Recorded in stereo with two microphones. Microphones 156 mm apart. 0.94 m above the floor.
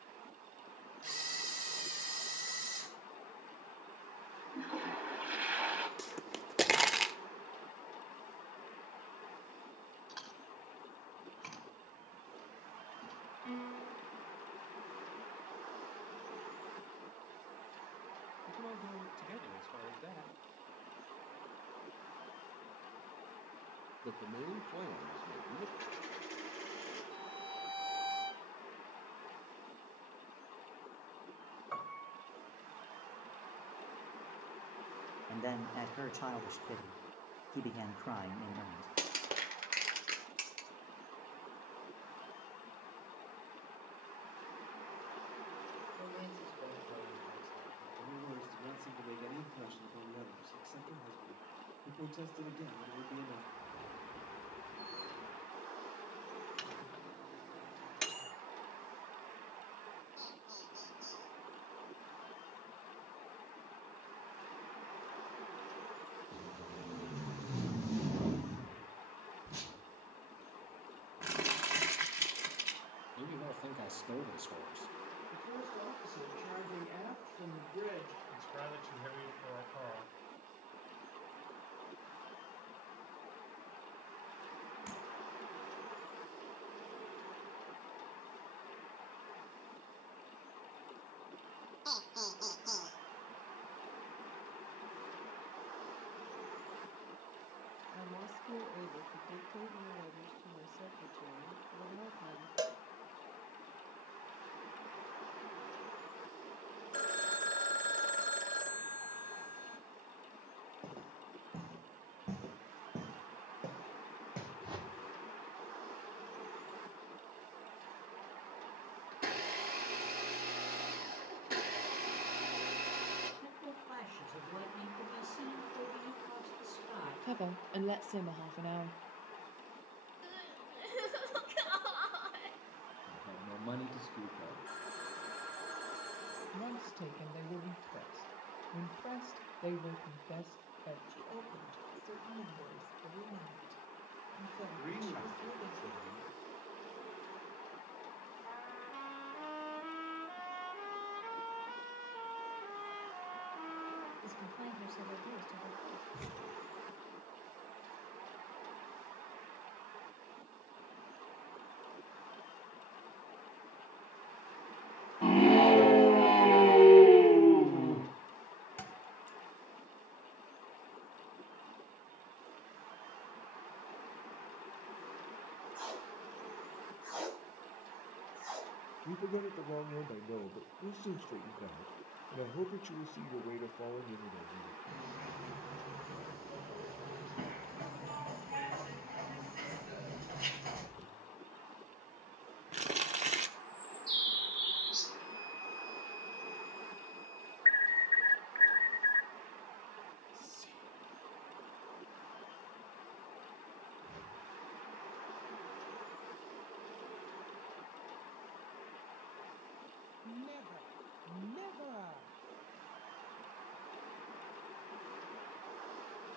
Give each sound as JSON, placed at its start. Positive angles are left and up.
{"t": 1.0, "sound": "a camera shutter", "side_deg": -60, "distance_m": 2.5}
{"t": 4.5, "sound": "a toilet flushing", "side_deg": -10, "distance_m": 1.4}
{"t": 6.0, "sound": "a pop", "side_deg": 0, "distance_m": 0.6}
{"t": 10.1, "sound": "chewing", "side_deg": 0, "distance_m": 2.0}
{"t": 13.4, "sound": "a piano", "side_deg": 0, "distance_m": 5.0}
{"t": 18.5, "sound": "a man speaking", "side_deg": -5, "distance_m": 1.2}
{"t": 24.0, "sound": "a man speaking", "side_deg": -40, "distance_m": 1.0}
{"t": 25.8, "sound": "a dropped coin", "side_deg": -15, "distance_m": 8.0}
{"t": 27.1, "sound": "a violin", "side_deg": -30, "distance_m": 0.9}
{"t": 31.7, "sound": "a piano", "side_deg": 5, "distance_m": 2.5}
{"t": 35.3, "sound": "a man speaking", "side_deg": 20, "distance_m": 1.0}
{"t": 39.0, "sound": "crushing", "side_deg": -65, "distance_m": 1.9}
{"t": 46.0, "sound": "a man speaking", "side_deg": -85, "distance_m": 4.0}
{"t": 48.0, "sound": "a man speaking", "side_deg": -30, "distance_m": 2.5}
{"t": 53.5, "sound": "a squeak", "side_deg": -10, "distance_m": 8.5}
{"t": 56.6, "sound": "a microwave", "side_deg": 5, "distance_m": 1.7}
{"t": 60.2, "sound": "laughter", "side_deg": -15, "distance_m": 1.4}
{"t": 66.3, "sound": "tape being pulled", "side_deg": -20, "distance_m": 8.0}
{"t": 69.5, "sound": "crumpling", "side_deg": -20, "distance_m": 2.5}
{"t": 73.2, "sound": "a man speaking", "side_deg": -35, "distance_m": 1.7}
{"t": 75.3, "sound": "a woman speaking", "side_deg": -70, "distance_m": 3.0}
{"t": 78.3, "sound": "a man speaking", "side_deg": -5, "distance_m": 3.5}
{"t": 84.9, "sound": "tapping", "side_deg": -5, "distance_m": 5.5}
{"t": 91.8, "sound": "laughter", "side_deg": 0, "distance_m": 1.2}
{"t": 97.9, "sound": "a woman speaking", "side_deg": -25, "distance_m": 1.3}
{"t": 102.6, "sound": "a cowbell", "side_deg": -25, "distance_m": 0.6}
{"t": 106.9, "sound": "a phone ringing", "side_deg": -60, "distance_m": 0.6}
{"t": 110.8, "sound": "footsteps", "side_deg": -30, "distance_m": 3.5}
{"t": 114.6, "sound": "a whoosh", "side_deg": -30, "distance_m": 1.4}
{"t": 119.1, "sound": "a blender", "side_deg": -75, "distance_m": 2.0}
{"t": 123.4, "sound": "a man speaking", "side_deg": -20, "distance_m": 8.5}
{"t": 127.2, "sound": "a woman speaking", "side_deg": -50, "distance_m": 0.8}
{"t": 130.2, "sound": "crying", "side_deg": -15, "distance_m": 2.0}
{"t": 133.1, "sound": "a man speaking", "side_deg": 30, "distance_m": 1.8}
{"t": 134.7, "sound": "a phone ringing", "side_deg": -10, "distance_m": 8.5}
{"t": 136.5, "sound": "a woman speaking", "side_deg": 40, "distance_m": 1.1}
{"t": 141.1, "sound": "a woman speaking", "side_deg": -40, "distance_m": 2.5}
{"t": 144.7, "sound": "a man speaking", "side_deg": 10, "distance_m": 2.0}
{"t": 148.4, "sound": "a trumpet", "side_deg": 0, "distance_m": 8.5}
{"t": 154.2, "sound": "a woman speaking", "side_deg": -65, "distance_m": 3.0}
{"t": 156.1, "sound": "tearing paper", "side_deg": 0, "distance_m": 8.0}
{"t": 165.2, "sound": "a scream", "side_deg": 35, "distance_m": 0.7}
{"t": 168.8, "sound": "a thud", "side_deg": 15, "distance_m": 0.8}
{"t": 175.8, "sound": "tape being pulled", "side_deg": -10, "distance_m": 9.0}
{"t": 179.1, "sound": "a man speaking", "side_deg": 50, "distance_m": 0.8}
{"t": 184.9, "sound": "a zipper", "side_deg": -70, "distance_m": 3.5}
{"t": 191.0, "sound": "crumpling", "side_deg": -50, "distance_m": 0.9}
{"t": 193.6, "sound": "a bird", "side_deg": -30, "distance_m": 6.5}
{"t": 195.1, "sound": "a flute", "side_deg": -80, "distance_m": 3.5}
{"t": 197.7, "sound": "an alarm", "side_deg": 30, "distance_m": 0.6}
{"t": 200.3, "sound": "whispering", "side_deg": -50, "distance_m": 2.0}
{"t": 204.0, "sound": "a whoosh", "side_deg": -55, "distance_m": 4.5}
{"t": 210.2, "sound": "a woman speaking", "side_deg": -40, "distance_m": 0.7}